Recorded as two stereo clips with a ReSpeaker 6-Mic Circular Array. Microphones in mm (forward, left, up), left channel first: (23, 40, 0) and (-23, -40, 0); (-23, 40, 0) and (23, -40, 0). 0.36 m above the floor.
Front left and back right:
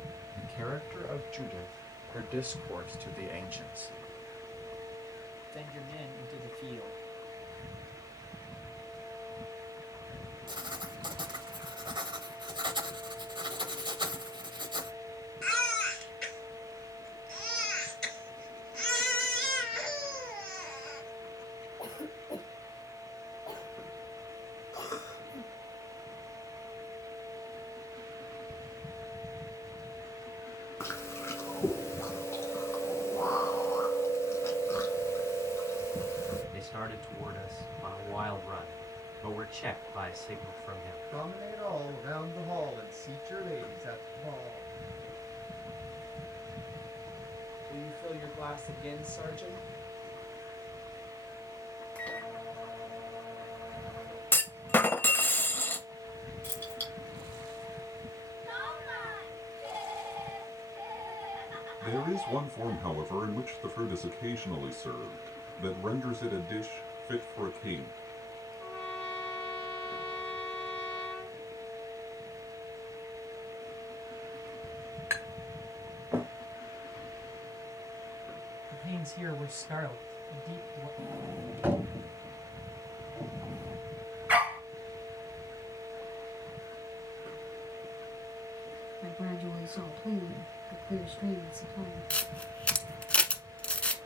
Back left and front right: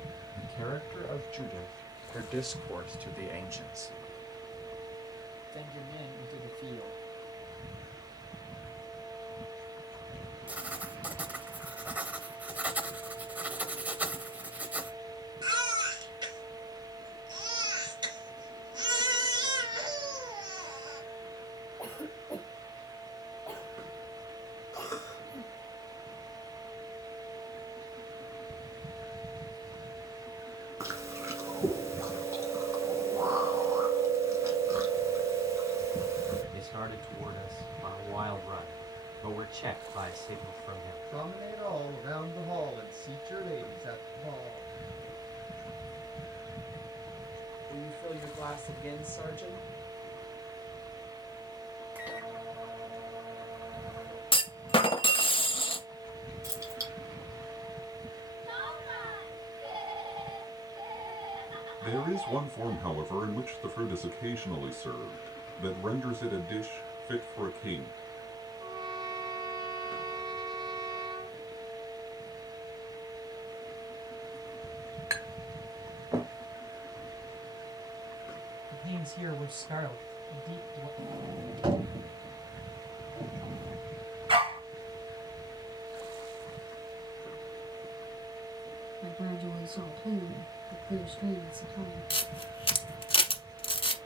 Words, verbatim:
The character of Judith, her discourse to the ancients. Send your men into the field. Started toward us on a wild run, but were checked by a signal from him. Promenade all round the hall and seat your ladies at the ball. Will you fill your glass again, Sergeant? There is one form, however, in which the fruit is occasionally served, that renders it a dish fit for a king. The panes here were scarlet, a deep blood. I gradually saw plainly the clear streams of time.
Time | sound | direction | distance
0.4 | a man speaking | 160° left | 1.6 m
5.5 | a man speaking | 25° right | 2 m
10.5 | writing | 130° right | 0.8 m
15.4 | a baby crying | 25° right | 3 m
21.8 | a cough | 65° left | 2 m
24.7 | a cough | 90° left | 1.2 m
30.8 | chewing | 5° right | 1.3 m
36.5 | a man speaking | 25° right | 3 m
41.1 | a woman speaking | 70° right | 2 m
47.7 | a woman speaking | 115° left | 1.4 m
52.0 | a microwave | 5° right | 0.9 m
54.3 | a clunk | 125° left | 0.5 m
56.4 | keys jangling | 10° right | 2.0 m
58.5 | laughter | 60° right | 2.5 m
61.8 | a man speaking | 95° right | 1.4 m
68.6 | a trumpet | 20° right | 3 m
75.1 | tapping | 75° right | 1.2 m
78.7 | a man speaking | 65° right | 2 m
81.0 | a sliding door | 60° right | 1.0 m
84.3 | a dog barking | 45° right | 1.7 m
89.0 | a woman speaking | 50° right | 3 m
92.1 | a camera shutter | 135° left | 0.9 m